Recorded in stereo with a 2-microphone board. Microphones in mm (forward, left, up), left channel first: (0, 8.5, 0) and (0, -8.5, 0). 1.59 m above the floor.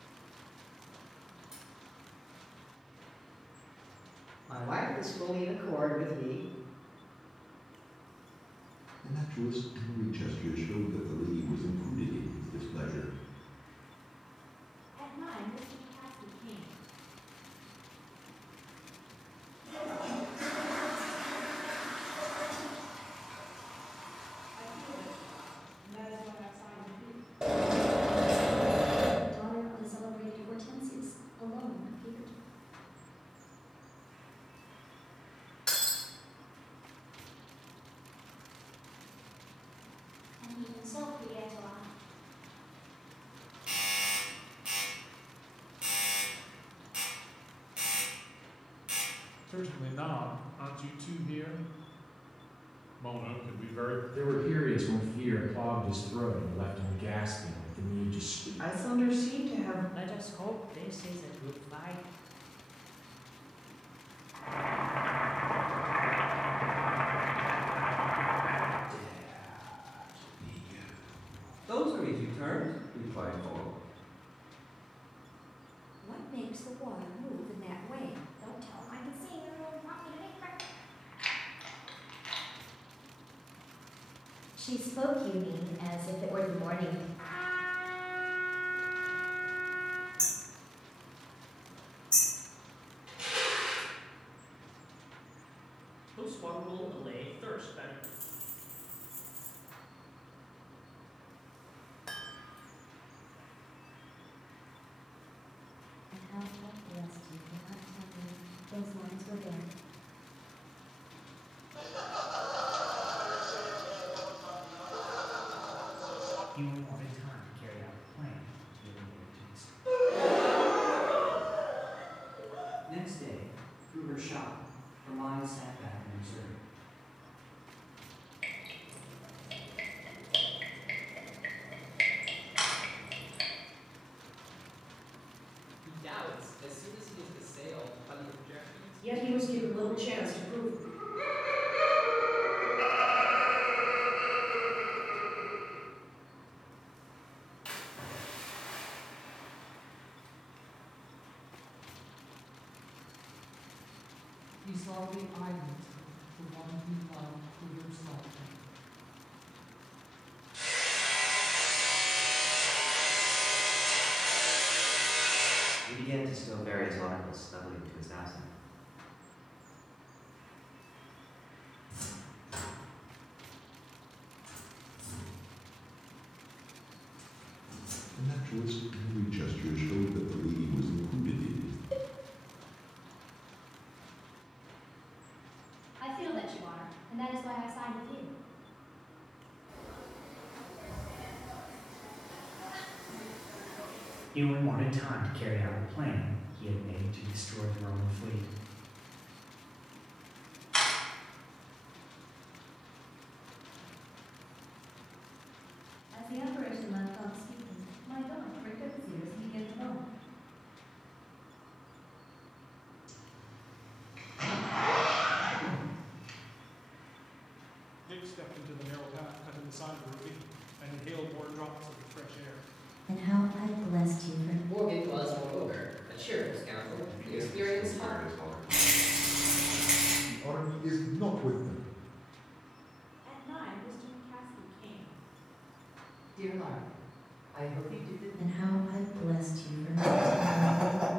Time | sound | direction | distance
1.5 | cutlery clinking | 45° right (ahead or behind) | 1.1 m
4.5 | a man speaking | 50° right (ahead or behind) | 1.4 m
9.0 | a man speaking | 65° left (ahead or behind) | 1.7 m
15.0 | a woman speaking | 60° right (ahead or behind) | 1.8 m
19.6 | a toilet flushing | 55° right (ahead or behind) | 1.5 m
24.6 | a woman speaking | 75° right (ahead or behind) | 1.9 m
27.4 | a drill | 45° right (ahead or behind) | 0.9 m
29.2 | a woman speaking | 55° left (ahead or behind) | 1.5 m
35.7 | breaking glass | 35° left (ahead or behind) | 1.0 m
40.4 | a woman speaking | 55° left (ahead or behind) | 1.3 m
43.7 | a doorbell | 70° right (ahead or behind) | 1.4 m
49.5 | a man speaking | 75° left (ahead or behind) | 0.6 m
54.1 | a man speaking | 60° right (ahead or behind) | 1.9 m
58.5 | a woman speaking | centre (ahead or behind) | 0.9 m
59.9 | a man speaking | 55° left (ahead or behind) | 0.6 m
64.3 | boiling | 30° left (ahead or behind) | 0.6 m
68.9 | whispering | 60° right (ahead or behind) | 1.8 m
71.7 | a man speaking | 45° right (ahead or behind) | 0.9 m
76.0 | a woman speaking | 85° left | 0.9 m
78.4 | a woman speaking | 35° left (ahead or behind) | 0.7 m
80.6 | chewing | 70° left (ahead or behind) | 0.6 m
84.6 | a woman speaking | 65° left (ahead or behind) | 1.0 m
87.2 | a trumpet | 50° left (ahead or behind) | 0.6 m
90.2 | hammering | 70° left (ahead or behind) | 1.0 m
93.1 | crushing | 75° right (ahead or behind) | 1.2 m
96.2 | a man speaking | 65° right (ahead or behind) | 1.1 m
98.0 | keys jangling | 10° left (ahead or behind) | 0.6 m
102.1 | a chime | 20° left (ahead or behind) | 0.5 m
106.1 | a woman speaking | 15° left (ahead or behind) | 0.9 m
111.8 | laughter | 25° right (ahead or behind) | 0.6 m
116.5 | a man speaking | centre (ahead or behind) | 1.1 m
119.8 | a gasp | 45° left (ahead or behind) | 1.4 m
122.9 | a man speaking | 85° right | 2 m
128.4 | dripping | 5° left (ahead or behind) | 0.7 m
132.6 | a camera shutter | 35° right (ahead or behind) | 0.7 m
135.8 | a man speaking | 45° right (ahead or behind) | 1.0 m
139.0 | a woman speaking | 80° right | 2 m
140.8 | laughter | 50° left (ahead or behind) | 1.6 m
147.7 | a splash | 70° left (ahead or behind) | 0.7 m
154.6 | a woman speaking | 5° left (ahead or behind) | 1.2 m
160.5 | hammering | 5° right (ahead or behind) | 0.9 m
165.9 | a man speaking | 40° left (ahead or behind) | 1.2 m
171.9 | a cupboard door | 50° left (ahead or behind) | 1.4 m
178.2 | a man speaking | 35° left (ahead or behind) | 0.7 m
181.9 | a cowbell | 15° left (ahead or behind) | 0.5 m
186.0 | a woman speaking | 50° right (ahead or behind) | 1.5 m
189.7 | frying | 45° right (ahead or behind) | 1.6 m
194.3 | a man speaking | 80° right | 1.3 m
200.7 | a camera shutter | 35° left (ahead or behind) | 0.9 m
206.1 | a woman speaking | 80° left | 1.5 m
213.1 | a zipper | 25° left (ahead or behind) | 1.1 m
218.1 | a man speaking | 30° left (ahead or behind) | 0.7 m
223.1 | a woman speaking | 30° left (ahead or behind) | 1.1 m
224.7 | a man speaking | 75° right (ahead or behind) | 2.0 m
227.1 | a man speaking | 80° right | 1.3 m
228.7 | a rattle | 55° right (ahead or behind) | 1.8 m
230.3 | a man speaking | 65° left (ahead or behind) | 0.6 m
233.2 | a woman speaking | 40° right (ahead or behind) | 1.1 m
236.4 | a woman speaking | 75° right (ahead or behind) | 1.9 m
238.4 | a woman speaking | 70° right (ahead or behind) | 1.9 m
240.0 | laughter | 65° right (ahead or behind) | 0.8 m